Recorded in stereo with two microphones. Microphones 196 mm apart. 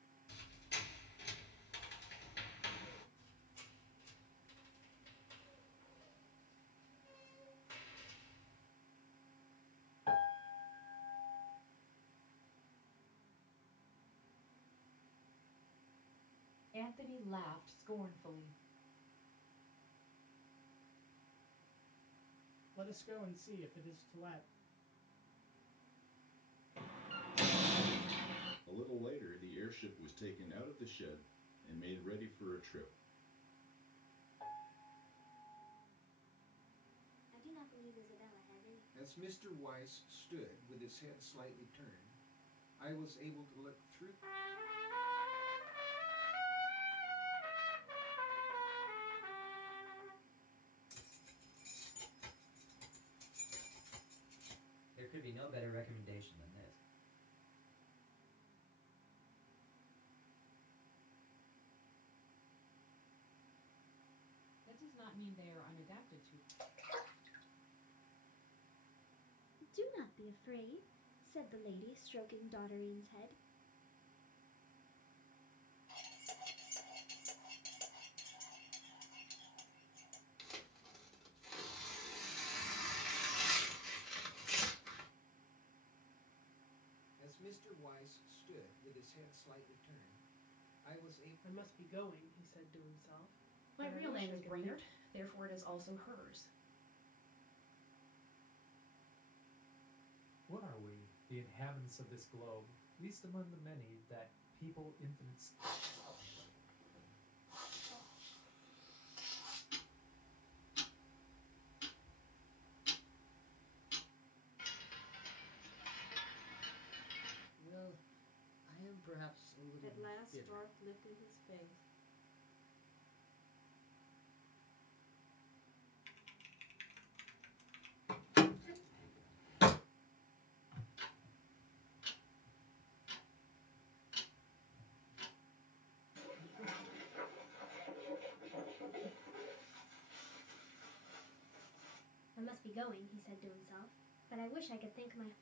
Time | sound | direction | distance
0.3 | a squeak | 60° left (ahead or behind) | 0.6 m
3.2 | a squeak | 10° left (ahead or behind) | 1.7 m
10.1 | a piano | 30° left (ahead or behind) | 1.3 m
16.7 | a woman speaking | 10° left (ahead or behind) | 1.6 m
22.8 | a man speaking | 35° left (ahead or behind) | 1.3 m
26.8 | a door slam | 35° right (ahead or behind) | 0.7 m
28.7 | a man speaking | 65° left (ahead or behind) | 1.4 m
34.4 | a piano | 20° left (ahead or behind) | 1.7 m
37.3 | a woman speaking | 65° left (ahead or behind) | 1.5 m
38.9 | a man speaking | 10° right (ahead or behind) | 1.5 m
44.2 | a trumpet | 20° right (ahead or behind) | 0.9 m
50.9 | keys jangling | 55° left (ahead or behind) | 1.6 m
55.0 | a man speaking | 75° right (ahead or behind) | 1.3 m
64.7 | a woman speaking | 20° left (ahead or behind) | 1.5 m
66.5 | a splash | 40° left (ahead or behind) | 0.8 m
69.6 | a woman speaking | 65° left (ahead or behind) | 0.5 m
75.9 | cutlery clinking | 45° left (ahead or behind) | 1.5 m
80.4 | tearing paper | centre (ahead or behind) | 0.9 m
87.2 | a man speaking | 40° left (ahead or behind) | 1.2 m
91.4 | a woman speaking | 45° left (ahead or behind) | 0.7 m
93.8 | a woman speaking | 75° right (ahead or behind) | 1.1 m
100.5 | a man speaking | 25° left (ahead or behind) | 1.4 m
105.6 | breathing | 10° right (ahead or behind) | 0.9 m
109.7 | ticking | 65° left (ahead or behind) | 0.9 m
114.6 | a chime | 40° left (ahead or behind) | 0.5 m
117.6 | a man speaking | 80° left | 0.6 m
119.8 | a woman speaking | 75° left (ahead or behind) | 0.7 m
126.1 | typing on a keyboard | 35° left (ahead or behind) | 0.5 m
128.1 | a door slam | 60° left (ahead or behind) | 0.6 m
130.7 | ticking | 65° right (ahead or behind) | 1.2 m
136.2 | dishes clattering | 75° right (ahead or behind) | 1.1 m
142.4 | a woman speaking | 40° left (ahead or behind) | 0.8 m